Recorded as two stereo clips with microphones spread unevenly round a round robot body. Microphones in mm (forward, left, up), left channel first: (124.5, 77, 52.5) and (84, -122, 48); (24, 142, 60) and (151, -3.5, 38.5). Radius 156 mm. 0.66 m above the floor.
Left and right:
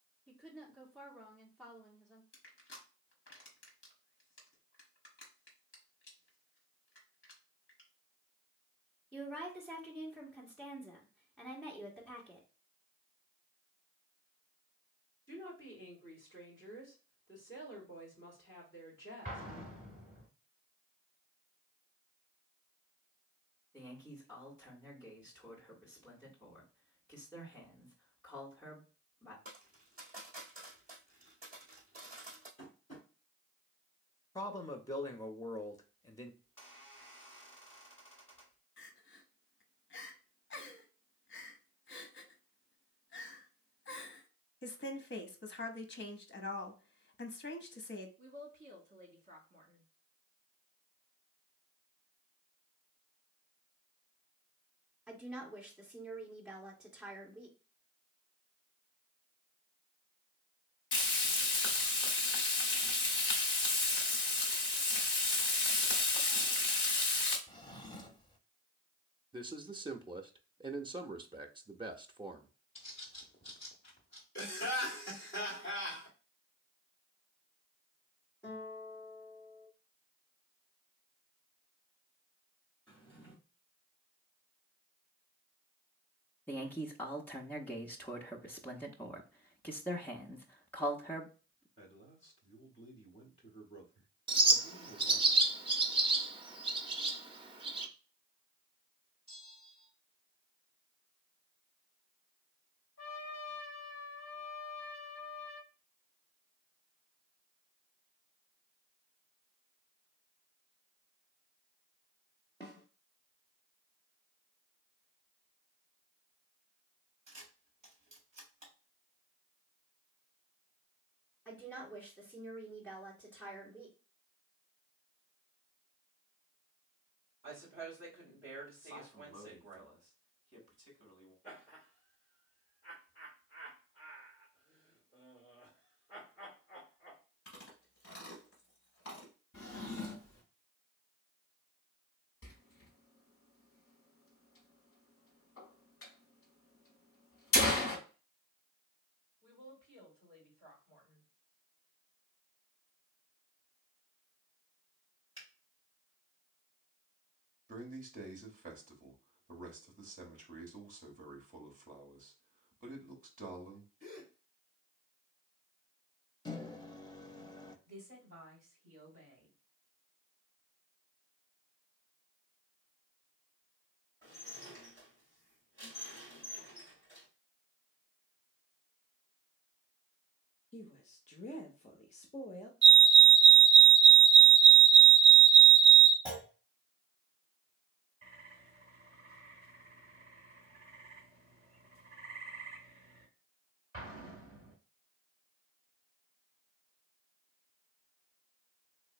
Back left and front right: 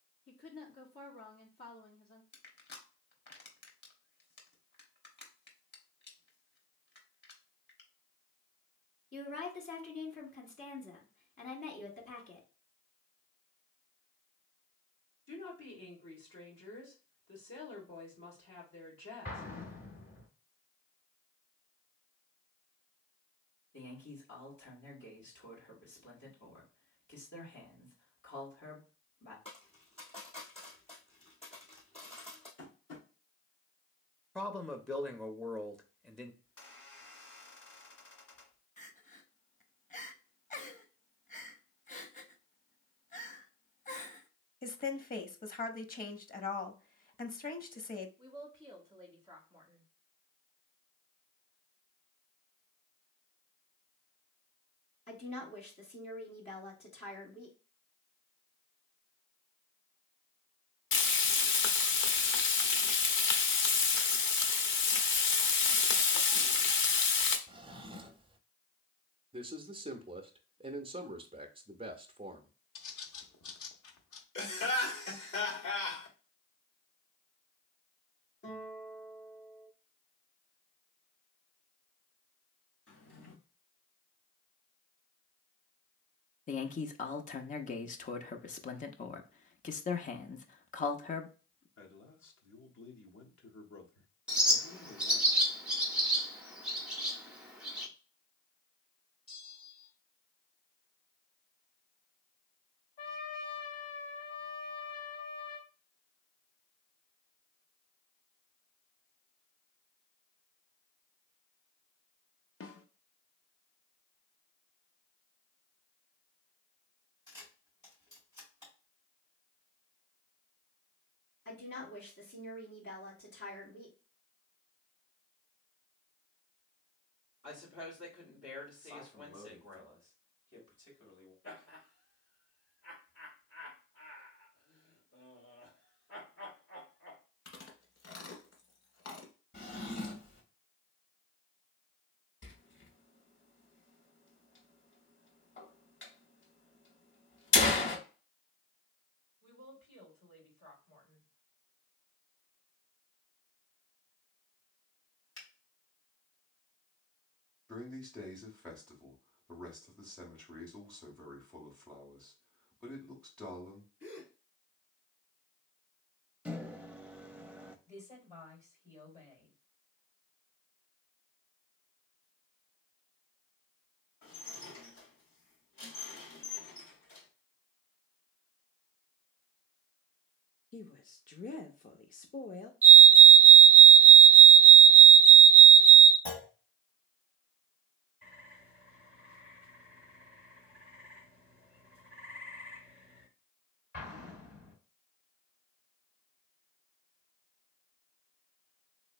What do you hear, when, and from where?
0.3 s a woman speaking: 170° left, 1.4 m
2.3 s crushing: 105° left, 1.4 m
9.1 s a woman speaking: 165° left, 1.3 m
15.3 s a woman speaking: 155° left, 2 m
19.2 s an explosion: 170° right, 1.0 m
23.7 s a man speaking: 165° left, 2.5 m
29.4 s a dropped coin: 165° right, 1.2 m
32.6 s tapping: 145° left, 1.4 m
34.4 s a man speaking: 30° left, 0.6 m
36.4 s a squeak: 160° left, 1.8 m
38.8 s crying: 80° left, 0.8 m
44.6 s a woman speaking: 90° left, 0.9 m
48.2 s a woman speaking: 140° right, 1.8 m
55.1 s a woman speaking: 175° left, 1.2 m
60.9 s frying: 110° left, 0.9 m
67.5 s a drawer: 15° left, 0.5 m
69.3 s a man speaking: 55° right, 0.6 m
72.8 s a bird: 150° left, 0.6 m
74.3 s laughter: 155° left, 2.5 m
78.4 s a guitar: 160° left, 2.5 m
82.9 s a drawer: 165° left, 1.4 m
86.5 s a man speaking: 155° left, 0.6 m
91.8 s a man speaking: 140° left, 1.1 m
94.3 s a bird: 110° right, 0.7 m
99.3 s a bell: 175° left, 2.5 m
103.0 s a trumpet: 115° left, 1.4 m
112.6 s a snare drum: 155° left, 0.5 m
117.3 s a camera shutter: 155° right, 2 m
121.5 s a woman speaking: 165° left, 2.5 m
127.4 s a woman speaking: 175° right, 2 m
128.8 s a man speaking: 155° right, 2 m
131.4 s laughter: 160° left, 2 m
137.4 s chewing: 125° left, 1.4 m
139.5 s a drawer: 115° left, 1.6 m
142.4 s a door slam: 110° left, 1.6 m
149.4 s a woman speaking: straight behind, 2.5 m
155.4 s a finger snap: 150° left, 2.5 m
157.7 s a man speaking: 140° right, 1.0 m
164.0 s a gasp: 170° right, 1.6 m
166.4 s a microwave: 20° left, 0.7 m
167.9 s a woman speaking: 160° right, 2.5 m
174.2 s dishes clattering: 160° left, 1.9 m
180.7 s a woman speaking: 105° left, 0.6 m
182.8 s a fire alarm: 100° right, 1.5 m
186.2 s a clunk: 175° left, 0.6 m
188.2 s a bird: 170° right, 2.5 m
193.9 s an explosion: 170° right, 1.9 m